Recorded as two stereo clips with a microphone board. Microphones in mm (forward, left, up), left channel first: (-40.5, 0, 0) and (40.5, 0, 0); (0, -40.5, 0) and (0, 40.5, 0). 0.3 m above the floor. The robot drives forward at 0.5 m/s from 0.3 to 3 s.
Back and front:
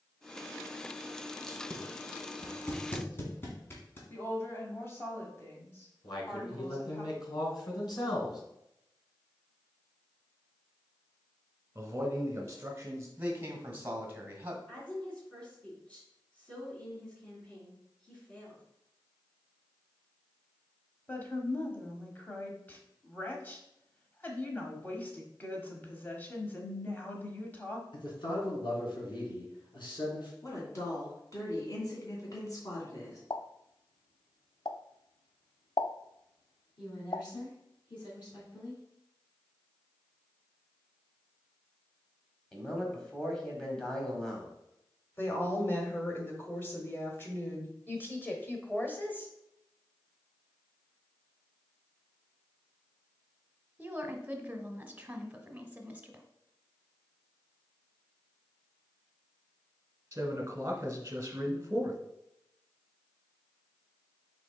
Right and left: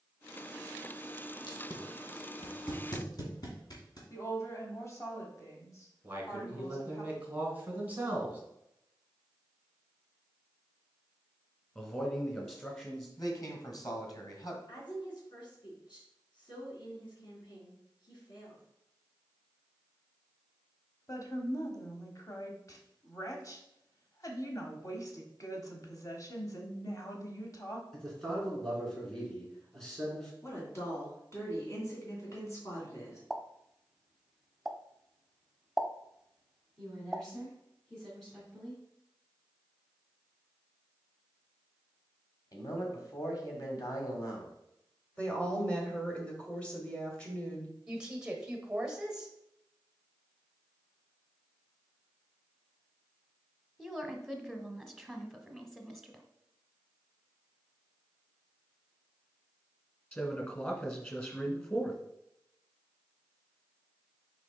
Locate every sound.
1.5 s tape being pulled: 95° right, 1.7 m; by 4.0 s 120° right, 1.9 m
4.1 s a woman speaking: 130° right, 2 m
6.0 s a man speaking: 155° left, 2.5 m
11.8 s a man speaking: 35° right, 1.5 m
13.2 s a man speaking: 60° right, 1.8 m
14.7 s a woman speaking: 105° right, 3.5 m
21.1 s a woman speaking: 115° right, 1.3 m
27.9 s a man speaking: 175° right, 3 m
30.4 s a woman speaking: 140° right, 3 m
33.3 s a pop: 175° left, 0.5 m
36.8 s a woman speaking: 175° right, 2.5 m
42.5 s a man speaking: 100° right, 1.9 m
45.2 s a woman speaking: 150° right, 1.5 m
47.9 s a woman speaking: 160° left, 1.2 m
53.8 s a woman speaking: 10° right, 0.9 m
60.1 s a man speaking: 35° right, 1.5 m